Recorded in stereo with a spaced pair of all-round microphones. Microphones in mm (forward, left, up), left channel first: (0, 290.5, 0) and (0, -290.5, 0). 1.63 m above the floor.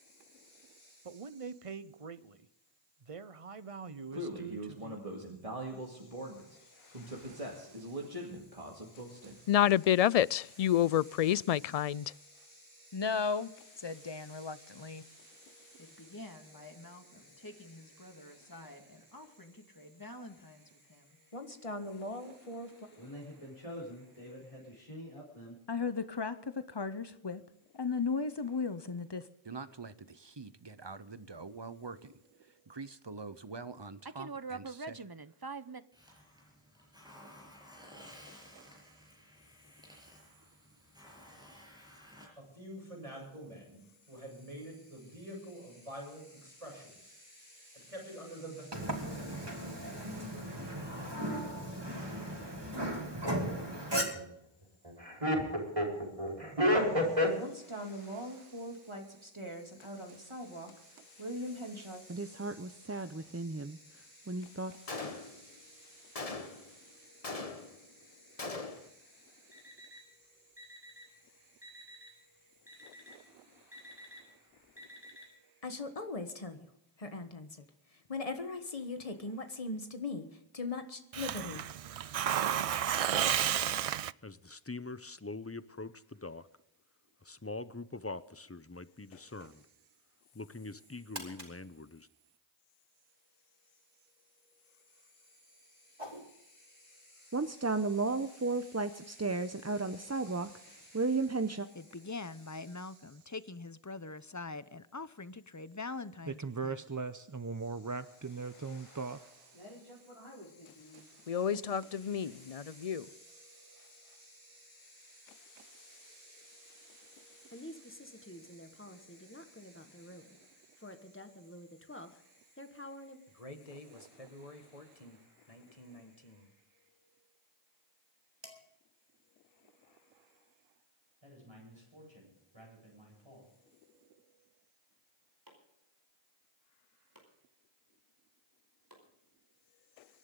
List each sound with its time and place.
1.1 s a man speaking: 65° right (ahead or behind), 0.9 m
4.1 s a man speaking: 75° right (ahead or behind), 2.5 m
9.5 s a woman speaking: 85° left, 0.5 m
12.9 s a woman speaking: 45° left (ahead or behind), 0.8 m
15.8 s a woman speaking: 35° left (ahead or behind), 2 m
21.3 s a woman speaking: 65° left (ahead or behind), 1.9 m
23.0 s a man speaking: 75° left (ahead or behind), 5 m
25.7 s a woman speaking: 45° left (ahead or behind), 0.7 m
29.4 s a man speaking: 45° right (ahead or behind), 0.9 m
34.0 s a woman speaking: 40° right (ahead or behind), 0.8 m
35.9 s a hiss: 5° right (ahead or behind), 6 m
42.4 s a man speaking: 75° right (ahead or behind), 8 m
48.7 s a sliding door: 45° right (ahead or behind), 2.5 m
54.1 s laughter: 70° right (ahead or behind), 5 m
57.4 s a woman speaking: 55° right (ahead or behind), 3 m
62.1 s a woman speaking: 25° right (ahead or behind), 0.6 m
64.9 s a gunshot: 85° left, 1.5 m
69.5 s an alarm clock: 25° right (ahead or behind), 7.5 m
75.6 s a woman speaking: 80° left, 1.4 m
81.1 s a hiss: 75° right (ahead or behind), 0.5 m
84.2 s a man speaking: 25° left (ahead or behind), 0.7 m
91.2 s crumpling: 65° right (ahead or behind), 4 m
96.0 s a whoosh: 65° right (ahead or behind), 4 m
97.3 s a woman speaking: 30° right (ahead or behind), 0.6 m
101.8 s a woman speaking: 30° left (ahead or behind), 0.7 m
106.2 s a man speaking: 35° right (ahead or behind), 0.6 m
109.5 s a man speaking: 55° left (ahead or behind), 4 m
111.3 s a woman speaking: 80° left, 0.7 m
117.5 s a woman speaking: 20° left (ahead or behind), 1.6 m
123.3 s a man speaking: 85° left, 2.0 m
128.4 s dishes clattering: 45° right (ahead or behind), 4 m
131.2 s a man speaking: 50° right (ahead or behind), 9.5 m
135.5 s chopping: 40° right (ahead or behind), 5 m